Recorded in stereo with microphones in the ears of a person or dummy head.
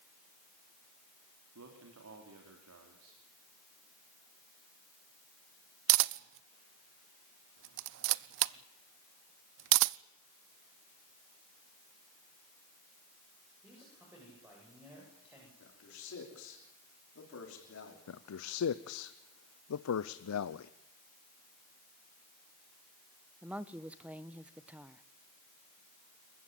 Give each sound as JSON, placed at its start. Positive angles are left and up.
{"t": 1.6, "sound": "a man speaking", "side_deg": -80, "distance_m": 4.0}
{"t": 5.9, "sound": "a camera shutter", "side_deg": -70, "distance_m": 0.6}
{"t": 13.6, "sound": "a man speaking", "side_deg": -10, "distance_m": 8.5}
{"t": 15.6, "sound": "a man speaking", "side_deg": 65, "distance_m": 5.5}
{"t": 18.1, "sound": "a man speaking", "side_deg": 75, "distance_m": 0.8}
{"t": 23.4, "sound": "a woman speaking", "side_deg": -5, "distance_m": 0.7}